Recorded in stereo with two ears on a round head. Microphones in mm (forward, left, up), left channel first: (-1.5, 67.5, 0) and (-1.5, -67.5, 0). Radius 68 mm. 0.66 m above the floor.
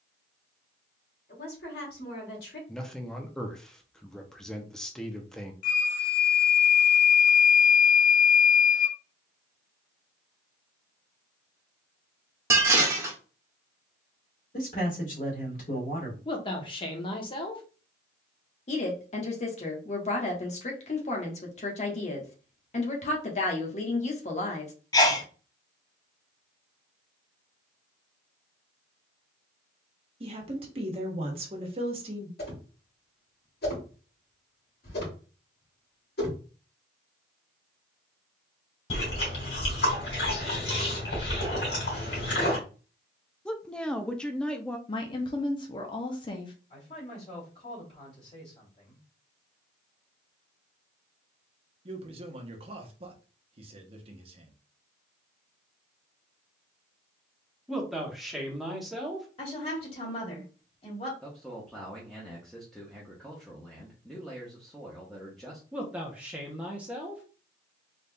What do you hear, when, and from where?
1.3 s a woman speaking: 70° left (ahead or behind), 2.5 m
2.7 s a man speaking: 5° left (ahead or behind), 0.7 m
5.6 s a flute: 60° left (ahead or behind), 1.1 m
12.5 s dishes clattering: 20° right (ahead or behind), 1.0 m
14.5 s a man speaking: 55° left (ahead or behind), 2.5 m
16.2 s a man speaking: 35° left (ahead or behind), 1.1 m
18.7 s a woman speaking: 45° left (ahead or behind), 1.3 m
24.9 s a sneeze: 25° left (ahead or behind), 0.8 m
30.2 s a woman speaking: 40° right (ahead or behind), 1.4 m
32.4 s a whoosh: 75° left (ahead or behind), 2.5 m
38.9 s chewing: 85° left, 2.5 m
43.5 s a woman speaking: 5° left (ahead or behind), 0.5 m
44.9 s a woman speaking: 30° left (ahead or behind), 0.7 m
46.7 s a man speaking: 45° left (ahead or behind), 2.5 m
51.9 s a man speaking: 40° right (ahead or behind), 0.9 m
57.7 s a man speaking: centre (ahead or behind), 1.3 m
59.4 s a woman speaking: 40° left (ahead or behind), 2.5 m
61.2 s a man speaking: 5° left (ahead or behind), 1.0 m
65.7 s a man speaking: 10° right (ahead or behind), 0.8 m